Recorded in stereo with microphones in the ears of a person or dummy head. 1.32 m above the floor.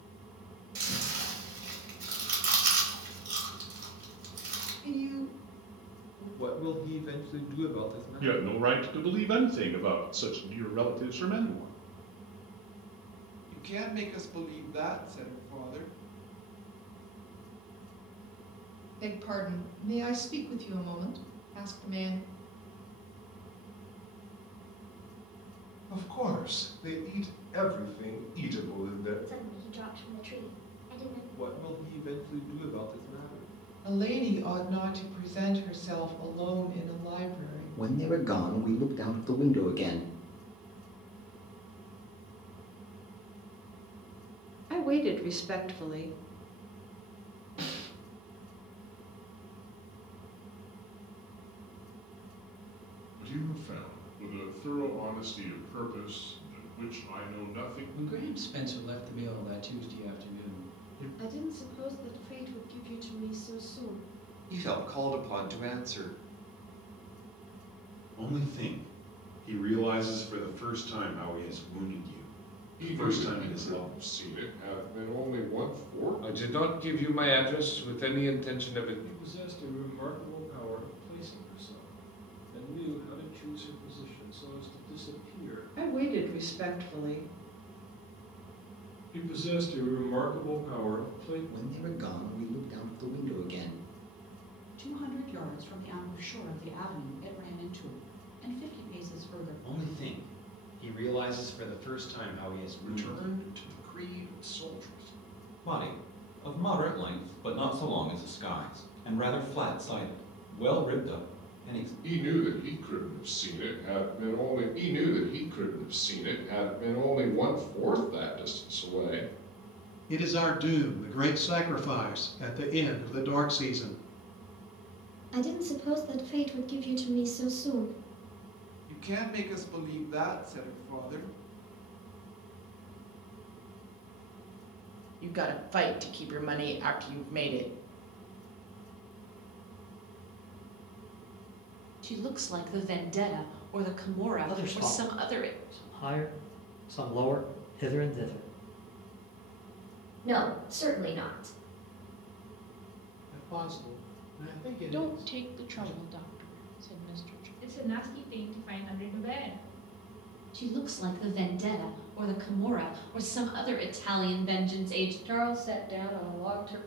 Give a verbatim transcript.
You... What will he eventually do about this matter? You have no right to believe anything about such near relatives from anyone. You can't make us believe that, said her father. Beg pardon, may I speak with you a moment? Asked the man. Of course, they eat everything eatable in there. Suddenly he dropped from the tree, and in the... What will he eventually do about this matter? A lady ought not to present herself alone in a library. When they were gone, we looked out of the window again. I waited respectfully. What you have found, with a thorough honesty of purpose, of which I know nothing. When Graham Spencer left the mill that Tuesday afternoon, I didn't suppose that fate would give you to me so soon. He felt called upon to answer. Only think, he realizes for the first time how he has wounded you. The first time in his life. See, it hath been only one fortnight. I did not give you my address with any intention of it. She possessed a remarkable power of placing herself, and knew how to choose her position so as to disappear. I waited respectfully. He possessed a remarkable power of play. When they were gone, we looked out of the window again. Two hundred yards from the outer shore of the avenue, it ran into it, and fifty paces further. Only think, he realizes for the first time how he has returned to the creed of soldiers. Body, of moderate length, but not so long as the skies, and rather flat-sided, well ribbed up. He knew that he couldn't have seen it had it been only he knew that he couldn't have seen it had it been only one fourth that distance away. It is our doom, the great sacrifice at the end of the dark season. I didn't suppose that fate would give you to me so soon. You can't make us believe that, said her father. You've got to fight to keep your money after you've made it. She looks like the Vendetta, or the Camorra, Others or some other... Some higher, some lower, hither and thither. No, certainly not. If possible, and I think it Don't is. take the trouble, Doctor, said Mister Ch. It's a nasty thing to find under the bed. She looks like the Vendetta, or the Camorra, or some other Italian vengeance agent. Charles sat down on a log to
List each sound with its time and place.
0.8 s chewing: 45° right (ahead or behind), 1.3 m
4.8 s a woman speaking: 5° right (ahead or behind), 1.9 m
6.4 s a man speaking: 45° left (ahead or behind), 0.6 m
8.2 s a man speaking: 75° right (ahead or behind), 0.5 m
13.5 s a woman speaking: 40° right (ahead or behind), 0.7 m
19.0 s a woman speaking: 35° right (ahead or behind), 1.1 m
25.9 s a man speaking: 25° left (ahead or behind), 1.0 m
29.3 s a woman speaking: 5° right (ahead or behind), 1.2 m
31.4 s a man speaking: 50° left (ahead or behind), 0.6 m
33.8 s a woman speaking: 35° right (ahead or behind), 1.9 m
37.8 s a man speaking: 15° left (ahead or behind), 0.6 m
44.7 s a woman speaking: 10° right (ahead or behind), 0.5 m
47.6 s a snare drum: 40° right (ahead or behind), 1.3 m
53.2 s a man speaking: 35° right (ahead or behind), 1.7 m
57.9 s a man speaking: 60° right (ahead or behind), 1.3 m
61.2 s a woman speaking: centre (ahead or behind), 1.2 m
64.5 s a woman speaking: 20° right (ahead or behind), 0.7 m
68.2 s a man speaking: 15° right (ahead or behind), 1.9 m
72.8 s a man speaking: 40° right (ahead or behind), 1.1 m
76.2 s a man speaking: 5° left (ahead or behind), 0.8 m
79.0 s a man speaking: 15° left (ahead or behind), 2.0 m
85.8 s a woman speaking: 25° right (ahead or behind), 1.6 m
89.1 s a man speaking: 15° left (ahead or behind), 2.0 m
91.5 s a man speaking: 65° right (ahead or behind), 1.2 m
94.8 s a woman speaking: 5° left (ahead or behind), 1.4 m
99.6 s a man speaking: 15° left (ahead or behind), 0.9 m
102.8 s a man speaking: 25° right (ahead or behind), 1.1 m
105.7 s a man speaking: 30° left (ahead or behind), 0.9 m
112.0 s a man speaking: 15° right (ahead or behind), 1.4 m
114.8 s a man speaking: 20° right (ahead or behind), 1.7 m
120.1 s a man speaking: 30° left (ahead or behind), 0.9 m
125.3 s a woman speaking: 35° right (ahead or behind), 1.1 m
128.9 s a woman speaking: 70° right (ahead or behind), 0.8 m
135.2 s a woman speaking: 40° right (ahead or behind), 0.6 m
142.0 s a woman speaking: 35° right (ahead or behind), 0.7 m
144.5 s a man speaking: 45° left (ahead or behind), 0.7 m
150.2 s a woman speaking: 40° right (ahead or behind), 1.5 m
153.3 s a man speaking: 20° left (ahead or behind), 1.0 m
154.9 s a woman speaking: 30° right (ahead or behind), 0.6 m
157.6 s a woman speaking: 20° right (ahead or behind), 1.2 m
160.5 s a woman speaking: 30° right (ahead or behind), 0.9 m
165.2 s a woman speaking: 20° right (ahead or behind), 0.6 m